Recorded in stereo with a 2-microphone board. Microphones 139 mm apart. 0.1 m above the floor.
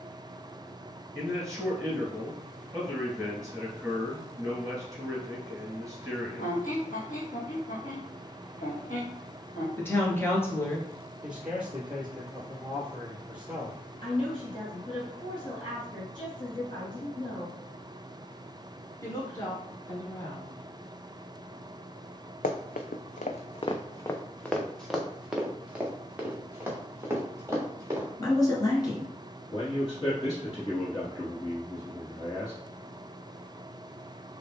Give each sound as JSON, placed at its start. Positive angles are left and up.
{"t": 1.1, "sound": "a man speaking", "side_deg": 0, "distance_m": 1.6}
{"t": 6.4, "sound": "a squeak", "side_deg": 75, "distance_m": 1.6}
{"t": 9.8, "sound": "a woman speaking", "side_deg": 15, "distance_m": 1.3}
{"t": 11.2, "sound": "a man speaking", "side_deg": -10, "distance_m": 2.5}
{"t": 14.0, "sound": "a woman speaking", "side_deg": 40, "distance_m": 2.0}
{"t": 19.0, "sound": "a woman speaking", "side_deg": 20, "distance_m": 1.2}
{"t": 22.4, "sound": "running footsteps", "side_deg": 80, "distance_m": 0.7}
{"t": 28.2, "sound": "a man speaking", "side_deg": 25, "distance_m": 1.4}
{"t": 29.5, "sound": "a man speaking", "side_deg": 30, "distance_m": 1.5}